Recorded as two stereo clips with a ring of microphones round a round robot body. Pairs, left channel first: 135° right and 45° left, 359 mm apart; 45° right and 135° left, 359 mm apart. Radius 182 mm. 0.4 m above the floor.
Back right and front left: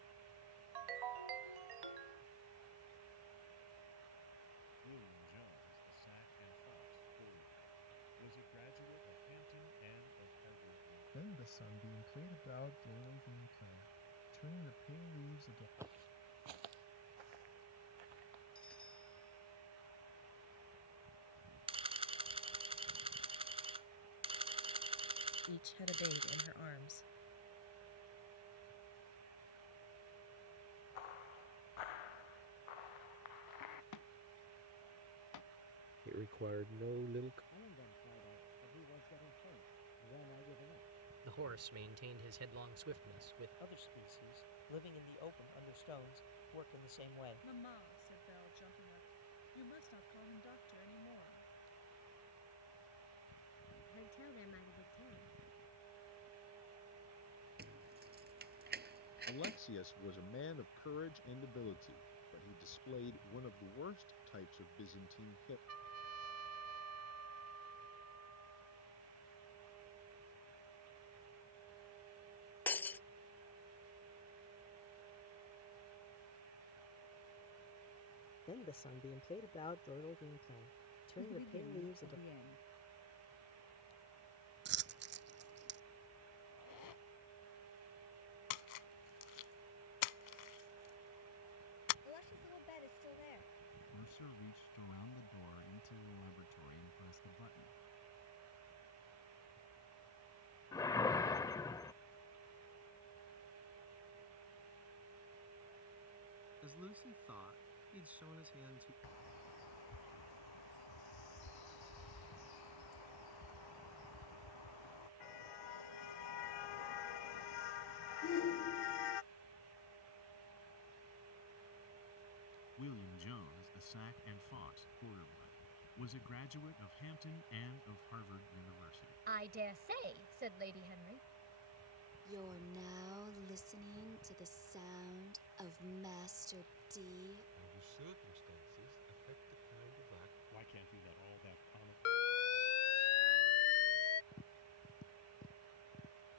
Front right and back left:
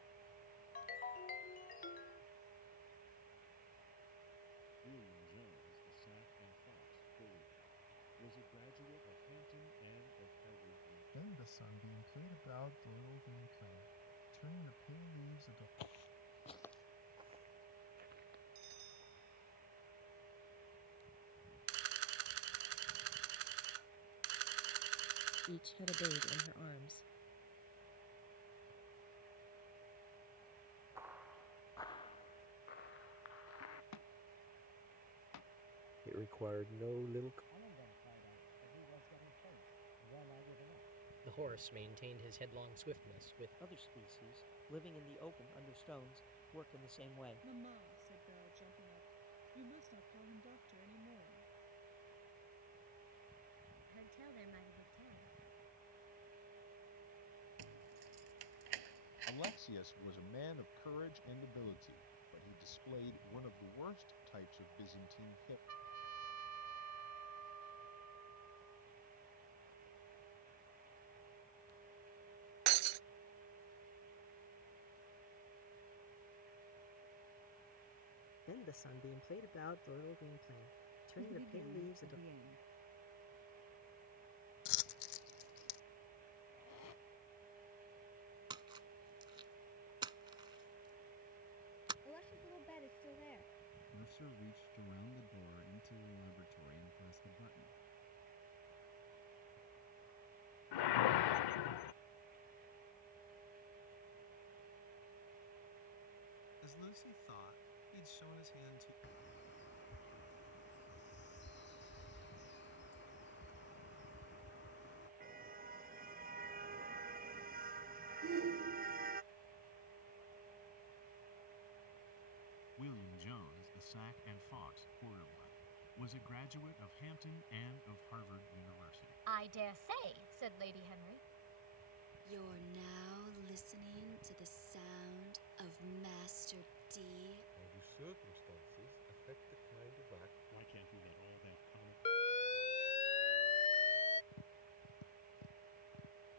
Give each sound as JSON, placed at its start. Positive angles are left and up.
{"t": 0.8, "sound": "a ringtone", "azimuth_deg": 20}
{"t": 4.8, "sound": "a man speaking", "azimuth_deg": -125}
{"t": 11.1, "sound": "a man speaking", "azimuth_deg": -75}
{"t": 15.8, "sound": "footsteps", "azimuth_deg": -40}
{"t": 18.6, "sound": "a bell", "azimuth_deg": 140}
{"t": 21.7, "sound": "a camera shutter", "azimuth_deg": 120}
{"t": 25.5, "sound": "a woman speaking", "azimuth_deg": -120}
{"t": 30.9, "sound": "footsteps", "azimuth_deg": -140}
{"t": 33.9, "sound": "a thud", "azimuth_deg": -90}
{"t": 36.0, "sound": "a man speaking", "azimuth_deg": 60}
{"t": 37.5, "sound": "a man speaking", "azimuth_deg": 165}
{"t": 41.2, "sound": "a man speaking", "azimuth_deg": 75}
{"t": 43.6, "sound": "a man speaking", "azimuth_deg": -135}
{"t": 47.4, "sound": "a woman speaking", "azimuth_deg": -155}
{"t": 53.9, "sound": "a woman speaking", "azimuth_deg": 170}
{"t": 57.6, "sound": "keys jangling", "azimuth_deg": 110}
{"t": 59.3, "sound": "a man speaking", "azimuth_deg": -75}
{"t": 65.7, "sound": "a trumpet", "azimuth_deg": 90}
{"t": 72.7, "sound": "breaking glass", "azimuth_deg": 140}
{"t": 78.5, "sound": "a man speaking", "azimuth_deg": -70}
{"t": 81.2, "sound": "a woman speaking", "azimuth_deg": -175}
{"t": 84.7, "sound": "a dropped coin", "azimuth_deg": -15}
{"t": 86.5, "sound": "a squeak", "azimuth_deg": -95}
{"t": 88.5, "sound": "a splash", "azimuth_deg": -145}
{"t": 92.0, "sound": "a woman speaking", "azimuth_deg": -130}
{"t": 93.9, "sound": "a man speaking", "azimuth_deg": -110}
{"t": 100.7, "sound": "a whoosh", "azimuth_deg": -55}
{"t": 106.6, "sound": "a man speaking", "azimuth_deg": -40}
{"t": 109.0, "sound": "a bird", "azimuth_deg": -105}
{"t": 115.2, "sound": "a car horn", "azimuth_deg": -155}
{"t": 118.2, "sound": "a shout", "azimuth_deg": 180}
{"t": 122.8, "sound": "a man speaking", "azimuth_deg": -80}
{"t": 129.3, "sound": "a woman speaking", "azimuth_deg": 105}
{"t": 132.2, "sound": "a woman speaking", "azimuth_deg": 120}
{"t": 137.6, "sound": "a man speaking", "azimuth_deg": 55}
{"t": 140.5, "sound": "a man speaking", "azimuth_deg": -95}
{"t": 142.1, "sound": "an alarm", "azimuth_deg": -110}
{"t": 144.3, "sound": "tapping", "azimuth_deg": -65}